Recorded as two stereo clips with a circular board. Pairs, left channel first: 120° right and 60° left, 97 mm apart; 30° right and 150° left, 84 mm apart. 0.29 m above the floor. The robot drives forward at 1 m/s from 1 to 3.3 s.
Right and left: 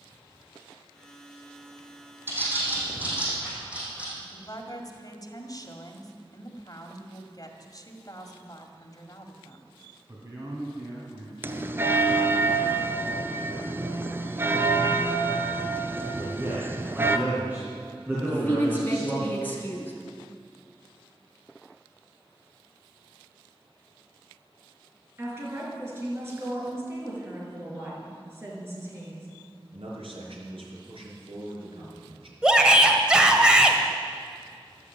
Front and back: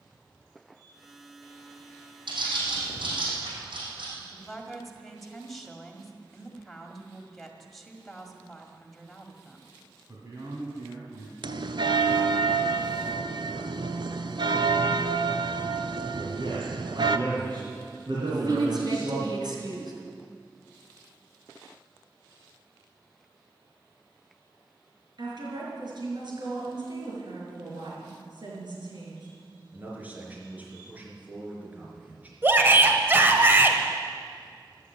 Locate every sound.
2.3 s a bird: 130° left, 4.5 m; by 4.1 s 135° left, 5 m
4.2 s a woman speaking: 115° right, 1.8 m
10.1 s a man speaking: 110° left, 2.5 m
11.4 s a bell: 125° left, 0.8 m
16.2 s a man speaking: 130° left, 4 m
18.2 s a woman speaking: 170° left, 3.5 m
25.2 s a woman speaking: 125° left, 4.5 m
29.7 s a man speaking: 80° left, 4 m
32.4 s a shout: 130° left, 1.5 m